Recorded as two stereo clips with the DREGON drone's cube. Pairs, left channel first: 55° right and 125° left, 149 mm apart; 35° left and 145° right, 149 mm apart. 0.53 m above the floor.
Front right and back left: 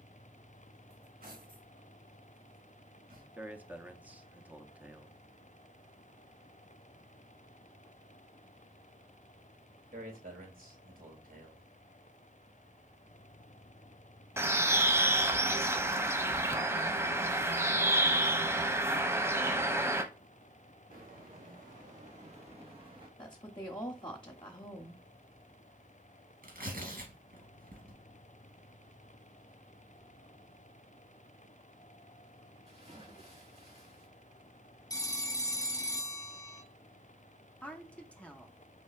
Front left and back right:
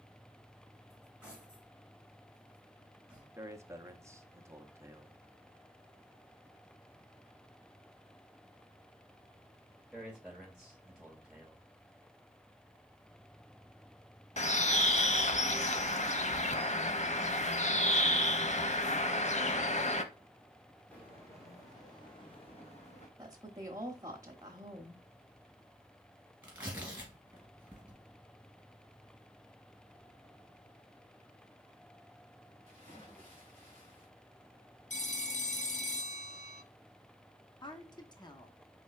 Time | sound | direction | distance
0.9 | cutlery clinking | 110° left | 3.5 m
3.4 | a man speaking | 175° right | 0.6 m
9.9 | a man speaking | 130° left | 3.5 m
14.4 | a bird | 55° left | 0.5 m
20.9 | footsteps | 110° left | 1.9 m
23.2 | a woman speaking | 90° right | 0.8 m
26.4 | tearing paper | 135° left | 1.9 m
32.7 | a splash | 80° left | 2.5 m
34.9 | a phone ringing | 10° left | 0.5 m
37.6 | a woman speaking | 15° left | 0.8 m